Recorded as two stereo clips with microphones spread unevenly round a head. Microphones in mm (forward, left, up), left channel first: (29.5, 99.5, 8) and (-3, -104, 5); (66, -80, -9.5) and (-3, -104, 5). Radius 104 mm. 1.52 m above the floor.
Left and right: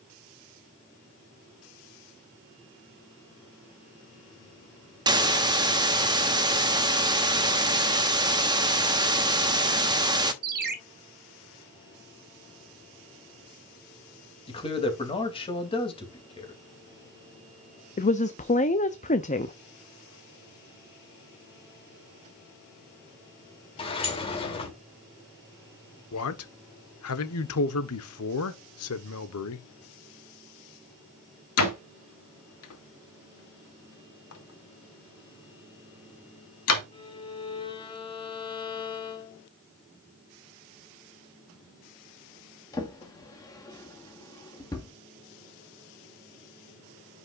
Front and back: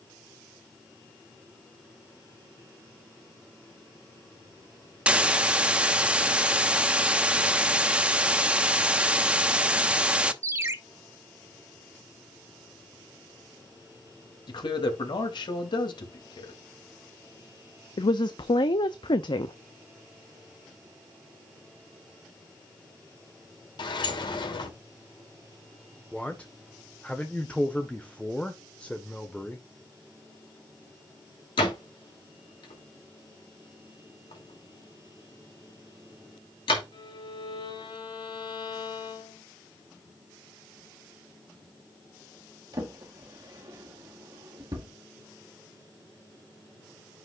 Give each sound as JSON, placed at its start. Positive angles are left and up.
{"t": 5.1, "sound": "a hiss", "azimuth_deg": -145, "distance_m": 1.0}
{"t": 10.4, "sound": "a ringtone", "azimuth_deg": -135, "distance_m": 1.1}
{"t": 14.5, "sound": "a man speaking", "azimuth_deg": 15, "distance_m": 2.5}
{"t": 18.0, "sound": "a woman speaking", "azimuth_deg": 25, "distance_m": 0.5}
{"t": 23.8, "sound": "a sliding door", "azimuth_deg": 20, "distance_m": 2.5}
{"t": 26.1, "sound": "a man speaking", "azimuth_deg": 100, "distance_m": 1.1}
{"t": 31.6, "sound": "a door slam", "azimuth_deg": 65, "distance_m": 2.5}
{"t": 36.9, "sound": "a violin", "azimuth_deg": 15, "distance_m": 1.9}
{"t": 42.7, "sound": "a drawer", "azimuth_deg": 155, "distance_m": 1.7}